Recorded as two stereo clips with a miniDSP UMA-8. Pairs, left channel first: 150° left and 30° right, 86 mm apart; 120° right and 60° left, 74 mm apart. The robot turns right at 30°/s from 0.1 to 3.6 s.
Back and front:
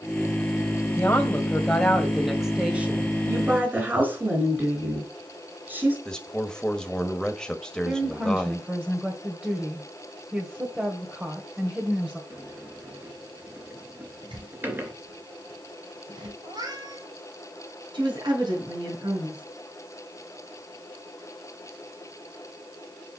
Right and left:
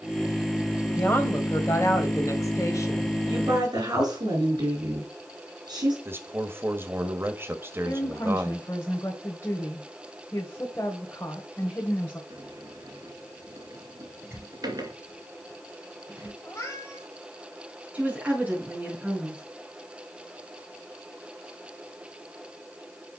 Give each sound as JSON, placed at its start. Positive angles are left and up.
{"t": 0.9, "sound": "a woman speaking", "azimuth_deg": -155, "distance_m": 2.0}
{"t": 3.3, "sound": "a woman speaking", "azimuth_deg": 30, "distance_m": 4.5}
{"t": 6.0, "sound": "a man speaking", "azimuth_deg": 75, "distance_m": 1.4}
{"t": 7.8, "sound": "a woman speaking", "azimuth_deg": -95, "distance_m": 1.7}
{"t": 12.3, "sound": "a sliding door", "azimuth_deg": 35, "distance_m": 2.5}
{"t": 14.2, "sound": "a squeak", "azimuth_deg": -5, "distance_m": 5.5}
{"t": 16.4, "sound": "a cat meowing", "azimuth_deg": -65, "distance_m": 4.5}
{"t": 17.9, "sound": "a woman speaking", "azimuth_deg": -5, "distance_m": 4.0}